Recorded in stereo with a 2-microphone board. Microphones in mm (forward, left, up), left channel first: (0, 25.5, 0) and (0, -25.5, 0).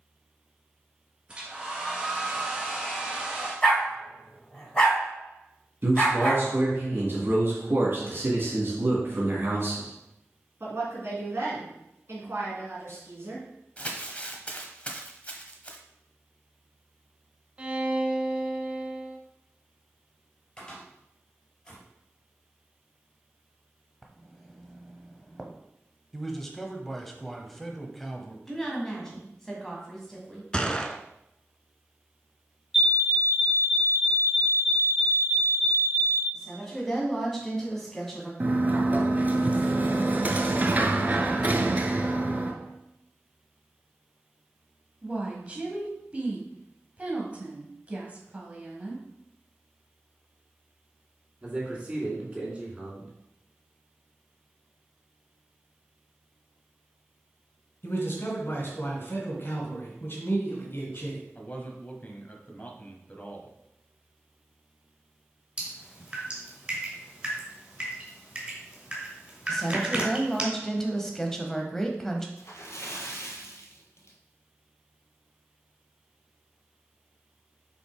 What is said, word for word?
Two small square cans of rose quartz the citizens looked from their houses. But what could they do then? Inquired another skeezer. He was discovered by a squad of federal cavalry. Do not imagine, said Godfrey stiffly. The senator then launched into a sketch of a... Why, Jimmy B. Pendleton, gasped Pollyanna. As they proceeded, Genji hummed. He was discovered by a squad of federal cavalry, which immediately gave chase. I wasn't looking at the mountain at all. The senator then launched into a sketch of our great country.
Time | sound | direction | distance
1.3 | a hair dryer | 20° right (ahead or behind) | 2 m
3.6 | a dog barking | 15° left (ahead or behind) | 3.5 m
5.8 | a man speaking | 45° right (ahead or behind) | 2.5 m
10.6 | a woman speaking | 55° right (ahead or behind) | 2.5 m
13.8 | crumpling | 25° left (ahead or behind) | 0.9 m
17.6 | a violin | 25° right (ahead or behind) | 0.7 m
20.6 | a cupboard door | 15° left (ahead or behind) | 3.5 m
24.0 | writing | centre (ahead or behind) | 0.9 m
26.1 | a man speaking | 5° left (ahead or behind) | 1.0 m
28.5 | a woman speaking | 10° left (ahead or behind) | 2 m
30.5 | a gunshot | 20° left (ahead or behind) | 0.5 m
32.7 | a fire alarm | 10° right (ahead or behind) | 2.5 m
36.3 | a woman speaking | 5° left (ahead or behind) | 2 m
38.4 | a sliding door | 35° right (ahead or behind) | 0.7 m
45.0 | a woman speaking | 25° right (ahead or behind) | 1.5 m
51.4 | a man speaking | 25° right (ahead or behind) | 2.5 m
57.8 | a man speaking | 45° left (ahead or behind) | 2 m
61.4 | a man speaking | 30° left (ahead or behind) | 1.1 m
65.6 | dripping | 25° right (ahead or behind) | 3 m
69.5 | a woman speaking | 10° left (ahead or behind) | 0.9 m
72.4 | a splash | 70° left (ahead or behind) | 1.2 m